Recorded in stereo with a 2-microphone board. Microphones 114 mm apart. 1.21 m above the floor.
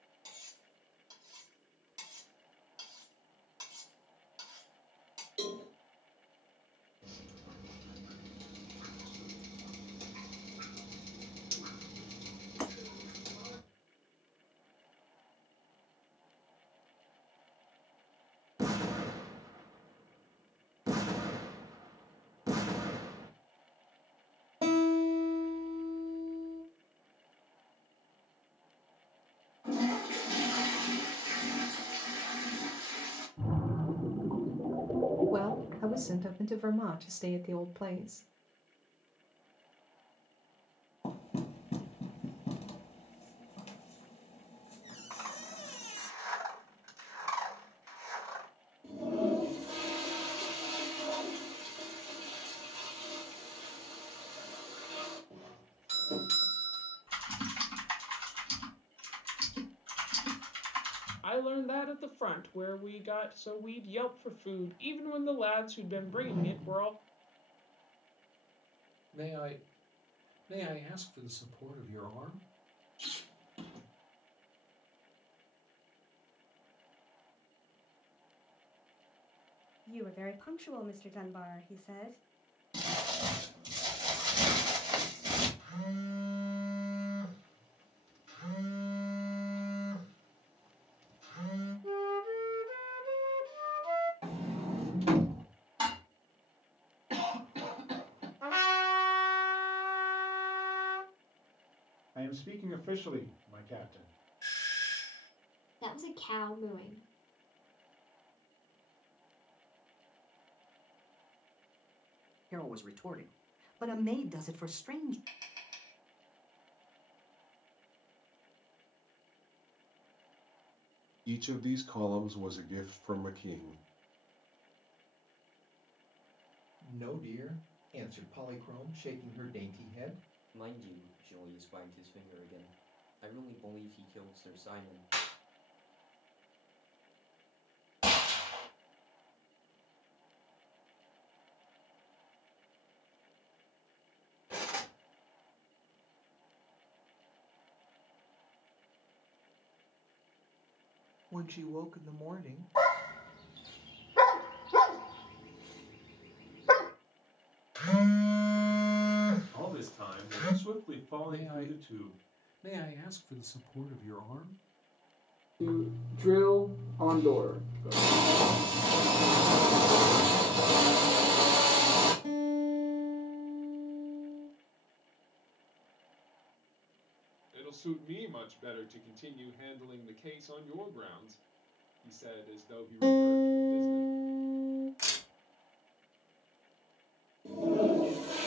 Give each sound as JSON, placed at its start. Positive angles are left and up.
{"t": 0.2, "sound": "cutlery clinking", "side_deg": -35, "distance_m": 1.3}
{"t": 5.4, "sound": "a cowbell", "side_deg": -65, "distance_m": 1.3}
{"t": 7.0, "sound": "dripping", "side_deg": -55, "distance_m": 1.6}
{"t": 12.6, "sound": "breaking glass", "side_deg": 0, "distance_m": 1.6}
{"t": 18.6, "sound": "an explosion", "side_deg": -30, "distance_m": 0.6}
{"t": 24.6, "sound": "a guitar", "side_deg": -55, "distance_m": 1.4}
{"t": 29.6, "sound": "a toilet flushing", "side_deg": -40, "distance_m": 1.6}
{"t": 33.4, "sound": "a splash", "side_deg": -40, "distance_m": 1.8}
{"t": 35.3, "sound": "a woman speaking", "side_deg": -30, "distance_m": 0.6}
{"t": 41.0, "sound": "knocking", "side_deg": 70, "distance_m": 0.8}
{"t": 45.1, "sound": "a zipper", "side_deg": -30, "distance_m": 2.5}
{"t": 48.8, "sound": "a toilet flushing", "side_deg": -70, "distance_m": 2.5}
{"t": 55.3, "sound": "a doorbell", "side_deg": -75, "distance_m": 1.6}
{"t": 57.1, "sound": "typing on a keyboard", "side_deg": -55, "distance_m": 1.4}
{"t": 61.2, "sound": "a woman speaking", "side_deg": 80, "distance_m": 0.6}
{"t": 65.9, "sound": "a whoosh", "side_deg": -70, "distance_m": 2.5}
{"t": 69.1, "sound": "a man speaking", "side_deg": -75, "distance_m": 1.6}
{"t": 73.0, "sound": "a squeak", "side_deg": -60, "distance_m": 0.9}
{"t": 79.9, "sound": "a woman speaking", "side_deg": 10, "distance_m": 0.9}
{"t": 82.7, "sound": "crumpling", "side_deg": -40, "distance_m": 1.2}
{"t": 85.6, "sound": "a phone buzzing", "side_deg": -85, "distance_m": 2.0}
{"t": 91.8, "sound": "a flute", "side_deg": -45, "distance_m": 0.5}
{"t": 94.2, "sound": "a sliding door", "side_deg": -65, "distance_m": 1.0}
{"t": 95.8, "sound": "dishes clattering", "side_deg": -45, "distance_m": 1.6}
{"t": 97.1, "sound": "a cough", "side_deg": -65, "distance_m": 1.1}
{"t": 98.4, "sound": "a trumpet", "side_deg": -25, "distance_m": 1.1}
{"t": 102.2, "sound": "a man speaking", "side_deg": -35, "distance_m": 1.4}
{"t": 104.4, "sound": "a doorbell", "side_deg": 25, "distance_m": 0.9}
{"t": 105.8, "sound": "a woman speaking", "side_deg": 45, "distance_m": 0.8}
{"t": 112.5, "sound": "a man speaking", "side_deg": -10, "distance_m": 0.8}
{"t": 115.3, "sound": "tapping", "side_deg": -40, "distance_m": 1.0}
{"t": 121.3, "sound": "a man speaking", "side_deg": -45, "distance_m": 0.7}
{"t": 126.8, "sound": "a man speaking", "side_deg": -80, "distance_m": 1.4}
{"t": 130.5, "sound": "a man speaking", "side_deg": -60, "distance_m": 1.2}
{"t": 135.1, "sound": "a clap", "side_deg": -65, "distance_m": 1.3}
{"t": 138.0, "sound": "a gunshot", "side_deg": -40, "distance_m": 1.6}
{"t": 144.5, "sound": "cutlery clinking", "side_deg": -15, "distance_m": 1.1}
{"t": 151.3, "sound": "a woman speaking", "side_deg": -20, "distance_m": 0.6}
{"t": 152.8, "sound": "a dog barking", "side_deg": 40, "distance_m": 0.7}
{"t": 157.8, "sound": "a phone buzzing", "side_deg": 10, "distance_m": 0.9}
{"t": 159.5, "sound": "a man speaking", "side_deg": -80, "distance_m": 2.0}
{"t": 161.3, "sound": "a man speaking", "side_deg": 25, "distance_m": 0.8}
{"t": 165.6, "sound": "a drill", "side_deg": -45, "distance_m": 1.5}
{"t": 172.2, "sound": "a guitar", "side_deg": -50, "distance_m": 1.4}
{"t": 177.5, "sound": "a man speaking", "side_deg": -75, "distance_m": 1.0}
{"t": 183.0, "sound": "a guitar", "side_deg": -50, "distance_m": 1.7}
{"t": 185.0, "sound": "a camera shutter", "side_deg": -25, "distance_m": 1.4}
{"t": 187.4, "sound": "a toilet flushing", "side_deg": -75, "distance_m": 1.4}